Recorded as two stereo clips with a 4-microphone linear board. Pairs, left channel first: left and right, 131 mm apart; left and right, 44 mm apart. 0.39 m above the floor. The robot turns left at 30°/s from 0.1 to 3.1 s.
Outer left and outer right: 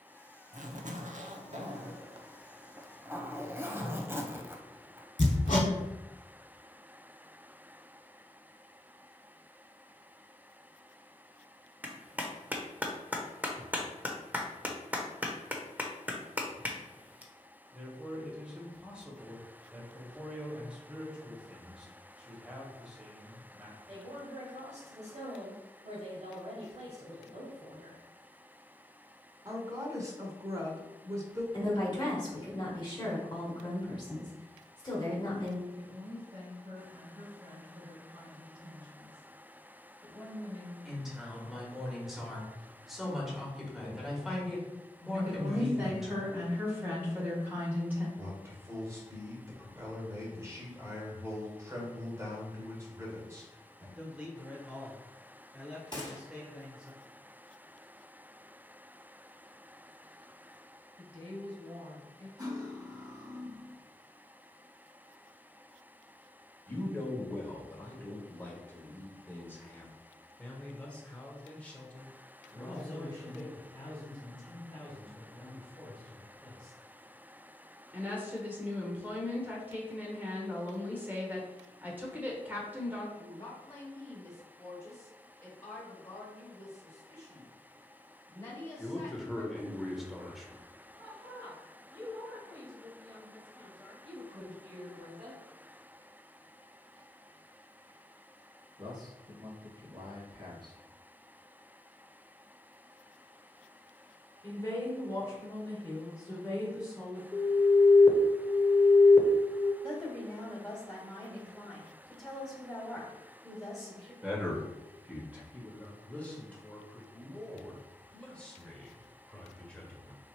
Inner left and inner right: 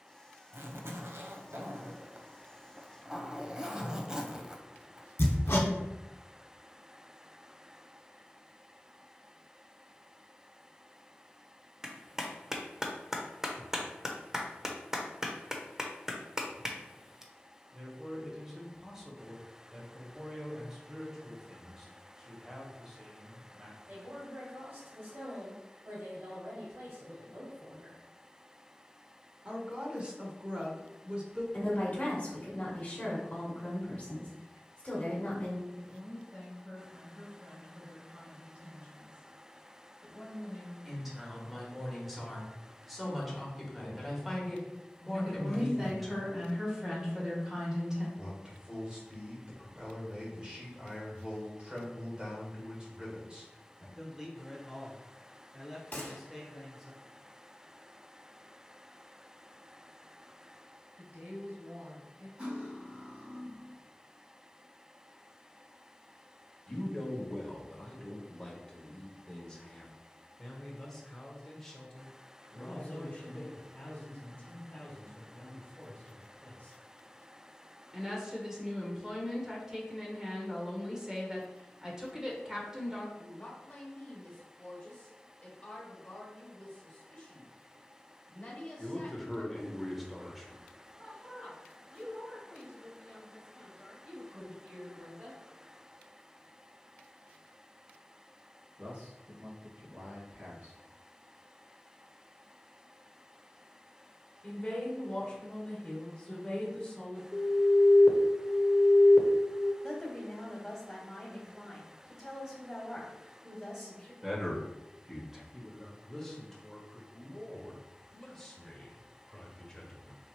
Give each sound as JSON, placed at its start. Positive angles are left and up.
{"t": 0.5, "sound": "a zipper", "azimuth_deg": -85, "distance_m": 0.6}
{"t": 5.2, "sound": "hammering", "side_deg": 85, "distance_m": 0.9}
{"t": 11.8, "sound": "a clap", "side_deg": -15, "distance_m": 0.6}
{"t": 17.7, "sound": "a man speaking", "side_deg": -10, "distance_m": 1.3}
{"t": 23.9, "sound": "a woman speaking", "side_deg": -65, "distance_m": 2.0}
{"t": 29.4, "sound": "a woman speaking", "side_deg": -25, "distance_m": 0.9}
{"t": 31.5, "sound": "a woman speaking", "side_deg": 35, "distance_m": 1.2}
{"t": 35.6, "sound": "a woman speaking", "side_deg": -40, "distance_m": 2.0}
{"t": 40.9, "sound": "a woman speaking", "side_deg": 0, "distance_m": 1.3}
{"t": 45.1, "sound": "a woman speaking", "side_deg": -15, "distance_m": 1.8}
{"t": 48.2, "sound": "a man speaking", "side_deg": -25, "distance_m": 1.5}
{"t": 54.0, "sound": "a man speaking", "side_deg": -10, "distance_m": 0.9}
{"t": 55.9, "sound": "a gunshot", "side_deg": 35, "distance_m": 1.6}
{"t": 61.0, "sound": "a woman speaking", "side_deg": -50, "distance_m": 1.6}
{"t": 62.4, "sound": "cutlery clinking", "side_deg": -30, "distance_m": 1.8}
{"t": 66.7, "sound": "a man speaking", "side_deg": 15, "distance_m": 1.3}
{"t": 70.4, "sound": "a man speaking", "side_deg": 10, "distance_m": 0.8}
{"t": 72.5, "sound": "a man speaking", "side_deg": 35, "distance_m": 1.8}
{"t": 77.9, "sound": "a woman speaking", "side_deg": -15, "distance_m": 1.0}
{"t": 83.2, "sound": "a woman speaking", "side_deg": 25, "distance_m": 1.3}
{"t": 88.8, "sound": "a man speaking", "side_deg": 0, "distance_m": 0.8}
{"t": 91.0, "sound": "a woman speaking", "side_deg": -20, "distance_m": 2.0}
{"t": 94.0, "sound": "a woman speaking", "side_deg": -50, "distance_m": 1.7}
{"t": 98.8, "sound": "a man speaking", "side_deg": -35, "distance_m": 1.5}
{"t": 104.4, "sound": "a woman speaking", "side_deg": 30, "distance_m": 1.4}
{"t": 107.3, "sound": "an alarm", "side_deg": 15, "distance_m": 0.6}
{"t": 109.8, "sound": "a woman speaking", "side_deg": 5, "distance_m": 1.5}
{"t": 114.2, "sound": "a man speaking", "side_deg": -10, "distance_m": 1.0}
{"t": 115.5, "sound": "a man speaking", "side_deg": 10, "distance_m": 1.3}
{"t": 117.1, "sound": "a man speaking", "side_deg": 10, "distance_m": 1.2}